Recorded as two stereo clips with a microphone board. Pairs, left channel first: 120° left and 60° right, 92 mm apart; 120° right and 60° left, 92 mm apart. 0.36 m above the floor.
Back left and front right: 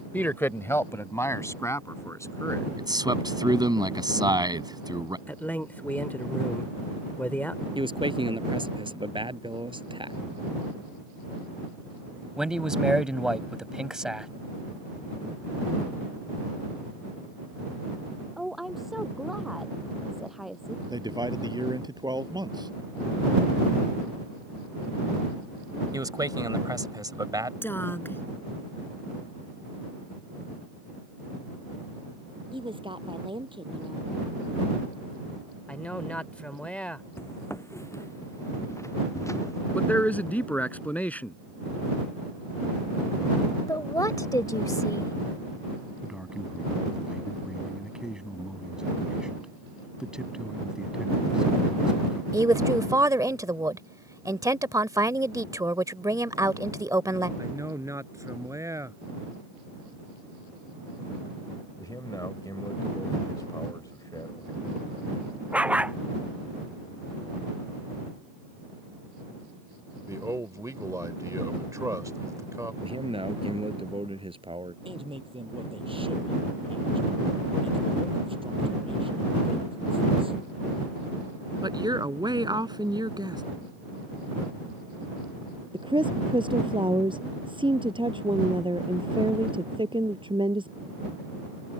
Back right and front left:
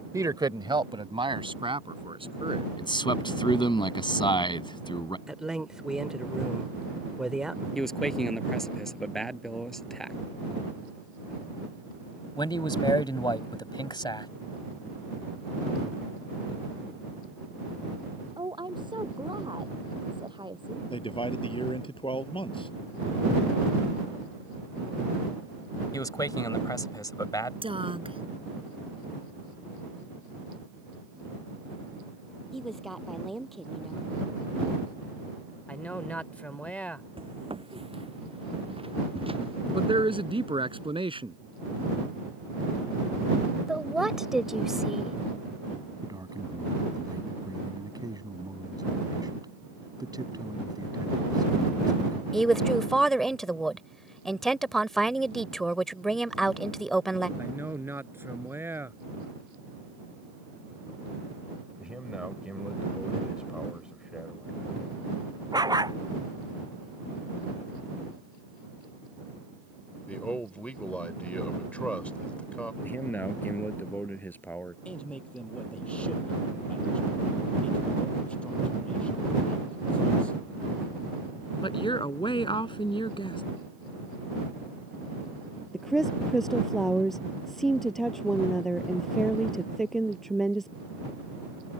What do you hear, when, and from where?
0.1 s a man speaking: 65° left
2.8 s a man speaking: 100° right
5.3 s a man speaking: 125° left
7.8 s a man speaking: 35° right
12.4 s a man speaking: 140° right
18.4 s a woman speaking: 30° left
20.9 s a man speaking: 100° right
25.9 s a man speaking: 90° right
27.6 s a woman speaking: 55° left
32.5 s a woman speaking: 35° right
35.7 s a man speaking: straight behind
37.2 s footsteps: 60° left; by 39.6 s 65° left
39.8 s a man speaking: 45° left
43.7 s a woman speaking: 145° left
46.0 s a man speaking: 20° left
52.3 s a woman speaking: 35° right
57.4 s a man speaking: 5° right
61.8 s a man speaking: 135° left
65.5 s a dog barking: 15° left
70.1 s a man speaking: 55° right
72.8 s a man speaking: 50° right
74.8 s a man speaking: 40° right
81.6 s a woman speaking: 100° right
85.7 s a woman speaking: 35° right